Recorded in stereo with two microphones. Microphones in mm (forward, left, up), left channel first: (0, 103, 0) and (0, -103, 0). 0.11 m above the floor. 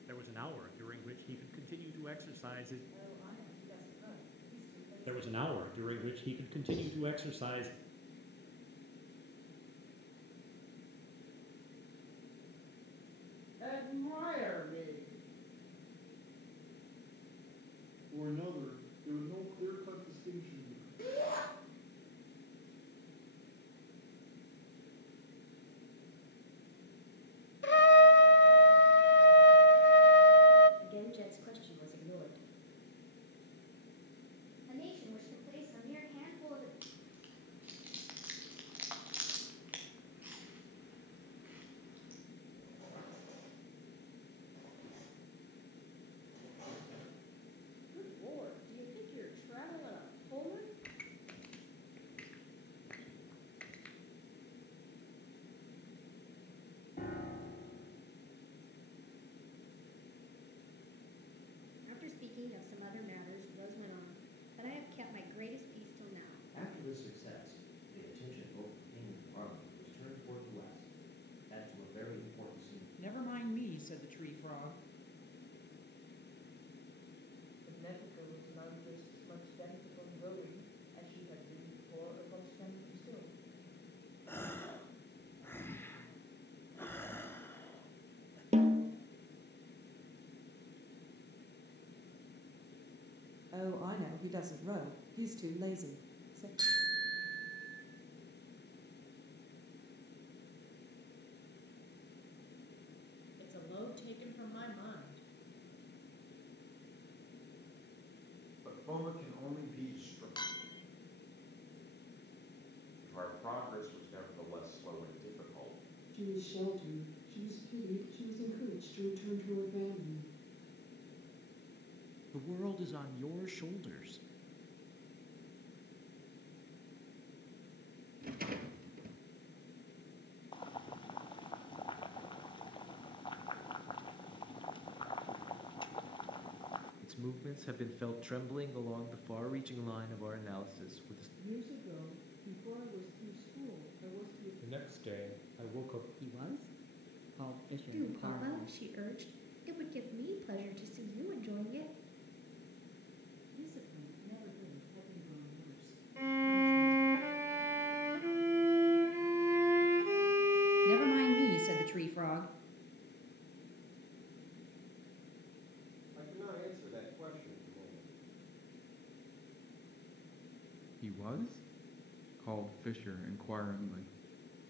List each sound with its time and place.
0.1 s a man speaking: 10° right (ahead or behind), 1.1 m
2.9 s a woman speaking: 15° right (ahead or behind), 9 m
5.1 s a man speaking: 30° right (ahead or behind), 1.5 m
6.7 s writing: 15° left (ahead or behind), 7.5 m
13.6 s a woman speaking: 30° left (ahead or behind), 5.5 m
18.1 s a man speaking: 25° right (ahead or behind), 6 m
21.0 s a shout: 45° left (ahead or behind), 6 m
27.6 s a trumpet: 65° left (ahead or behind), 0.5 m
30.8 s a woman speaking: 60° left (ahead or behind), 3.5 m
34.7 s a woman speaking: 5° left (ahead or behind), 5 m
36.8 s chewing: 10° right (ahead or behind), 2.5 m
42.5 s a squeak: 35° left (ahead or behind), 6 m
47.9 s a woman speaking: 20° left (ahead or behind), 3.5 m
50.8 s a pop: 5° left (ahead or behind), 1.7 m
57.0 s a piano: 45° left (ahead or behind), 2.0 m
61.9 s a woman speaking: 35° right (ahead or behind), 1.8 m
66.5 s a man speaking: 35° left (ahead or behind), 7 m
73.0 s a woman speaking: 40° left (ahead or behind), 1.9 m
77.6 s a woman speaking: 20° left (ahead or behind), 6.5 m
84.3 s a gasp: 10° left (ahead or behind), 1.0 m
88.5 s a snare drum: 35° right (ahead or behind), 1.6 m
93.5 s a woman speaking: 20° right (ahead or behind), 2.5 m
96.6 s a bicycle bell: 20° right (ahead or behind), 3 m
103.4 s a woman speaking: 65° left (ahead or behind), 3 m
108.7 s a man speaking: centre (ahead or behind), 8 m
110.4 s a clink: 20° left (ahead or behind), 0.7 m
113.0 s a man speaking: 15° left (ahead or behind), 5 m
116.1 s a woman speaking: 30° left (ahead or behind), 6 m
122.3 s a man speaking: centre (ahead or behind), 1.3 m
128.2 s a rattle: 45° right (ahead or behind), 1.1 m
130.5 s boiling: 25° left (ahead or behind), 0.6 m
137.0 s a man speaking: 5° right (ahead or behind), 1.2 m
141.4 s a woman speaking: 25° right (ahead or behind), 1.8 m
144.6 s a man speaking: 30° right (ahead or behind), 3 m
146.2 s a man speaking: 30° right (ahead or behind), 1.4 m
147.9 s a woman speaking: 55° right (ahead or behind), 1.8 m
153.5 s a woman speaking: 55° right (ahead or behind), 2.5 m
156.2 s a violin: 10° right (ahead or behind), 1.5 m
160.8 s a woman speaking: 40° left (ahead or behind), 1.6 m
166.2 s a man speaking: 20° right (ahead or behind), 7 m
171.0 s a man speaking: 5° left (ahead or behind), 1.3 m